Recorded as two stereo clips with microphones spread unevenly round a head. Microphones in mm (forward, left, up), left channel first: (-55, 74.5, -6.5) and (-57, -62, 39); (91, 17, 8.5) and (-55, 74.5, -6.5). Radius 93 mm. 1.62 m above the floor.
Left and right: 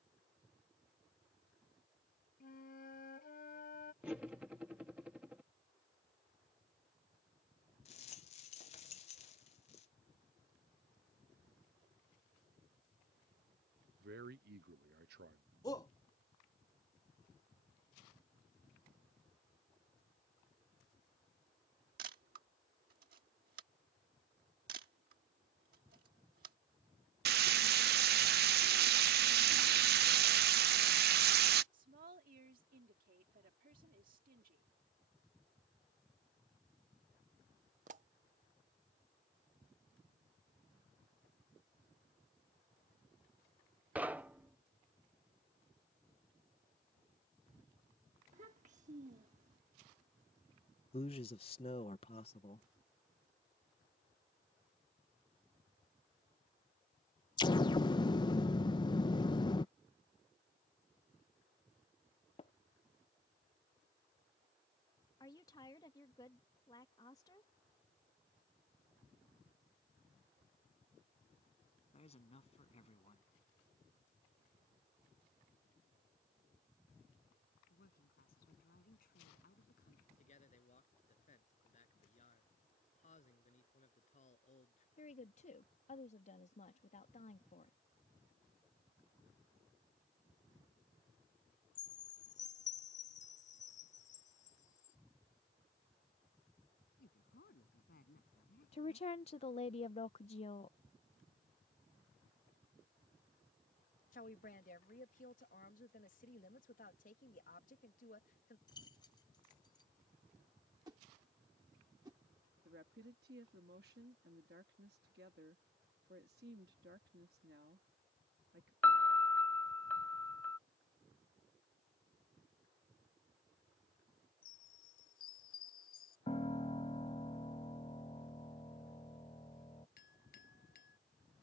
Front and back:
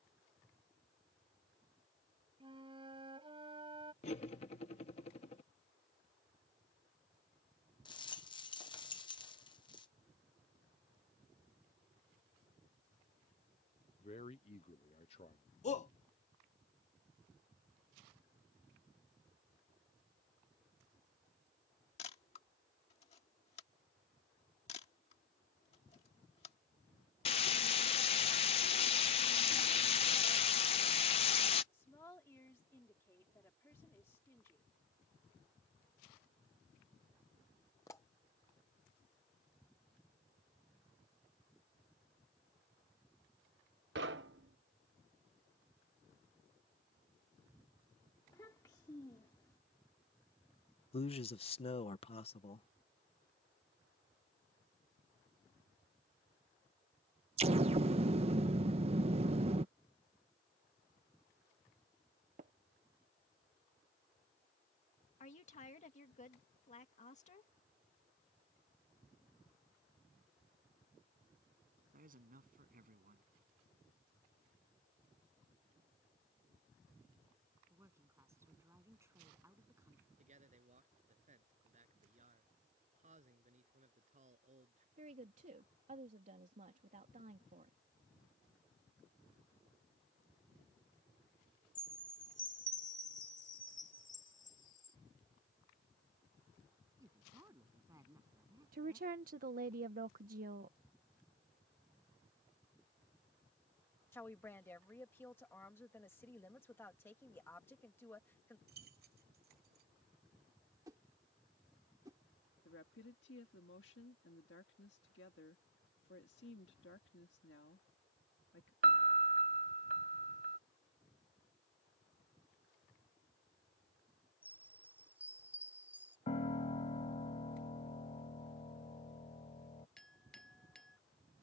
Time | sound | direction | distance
2.4 | a flute | 100° left | ?
4.0 | cutlery clinking | 30° right | ?
7.8 | a rattle | 40° left | ?
14.0 | a man speaking | 80° right | ?
15.6 | a shout | 20° left | ?
22.0 | a camera shutter | 80° right | ?
27.2 | frying | 85° right | ?
31.7 | a woman speaking | 100° right | ?
37.9 | a pop | 95° right | ?
44.0 | knocking | 165° right | ?
48.3 | a child speaking | 90° right | ?
50.9 | a man speaking | 25° left | ?
57.4 | an explosion | 150° left | ?
62.4 | tapping | 130° left | ?
65.2 | a woman speaking | 20° left | ?
71.9 | a man speaking | 130° left | ?
77.7 | a woman speaking | 85° left | ?
80.2 | a man speaking | 120° left | ?
85.0 | a woman speaking | 125° left | ?
91.8 | a chime | 35° left | ?
97.0 | a man speaking | 90° left | ?
98.7 | a woman speaking | 135° left | ?
104.1 | a woman speaking | 55° left | ?
108.7 | keys jangling | 150° left | ?
110.9 | a whoosh | 130° right | ?
112.7 | a woman speaking | 55° right | ?
118.8 | a piano | straight behind | ?
124.4 | a chime | 80° left | ?
126.3 | a piano | 20° left | ?
130.0 | a clink | 65° left | ?